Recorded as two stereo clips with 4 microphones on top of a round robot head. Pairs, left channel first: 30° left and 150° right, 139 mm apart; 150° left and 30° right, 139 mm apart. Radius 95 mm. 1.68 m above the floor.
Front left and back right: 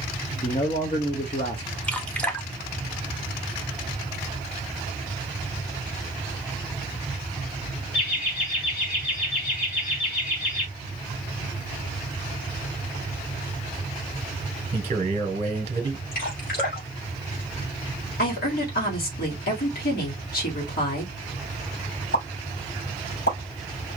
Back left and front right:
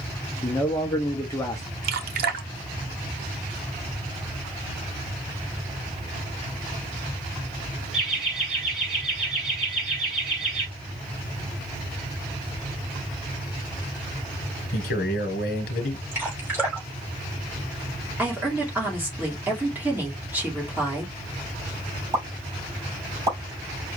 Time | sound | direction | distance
0.4 | a man speaking | 80° left | 0.6 m
1.8 | dripping | 50° right | 0.7 m
7.9 | laughter | 55° left | 3 m
14.7 | a man speaking | 160° left | 1.0 m
16.1 | dripping | 45° left | 3 m
18.2 | a woman speaking | 45° left | 2.0 m
22.1 | a pop | 35° left | 3.5 m